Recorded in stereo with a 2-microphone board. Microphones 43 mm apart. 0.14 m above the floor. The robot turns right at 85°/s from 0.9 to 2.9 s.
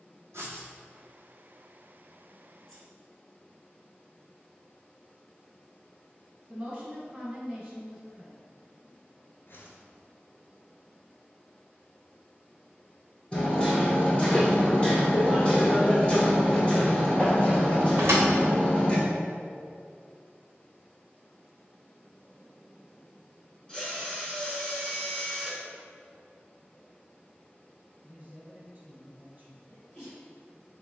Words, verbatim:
The motion of condemnation was put. They want to know that.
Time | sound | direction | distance
0.3 | writing | 85° right | 0.8 m
2.7 | scissors | 10° left (ahead or behind) | 1.9 m
6.5 | a woman speaking | 20° right (ahead or behind) | 1.4 m
9.5 | a whoosh | 65° left (ahead or behind) | 0.5 m
13.3 | hammering | 25° left (ahead or behind) | 1.0 m
18.0 | a thud | 85° right | 0.8 m
23.7 | a drill | 15° left (ahead or behind) | 1.1 m
28.0 | a man speaking | 45° right (ahead or behind) | 1.4 m
29.7 | a sneeze | 15° left (ahead or behind) | 2.0 m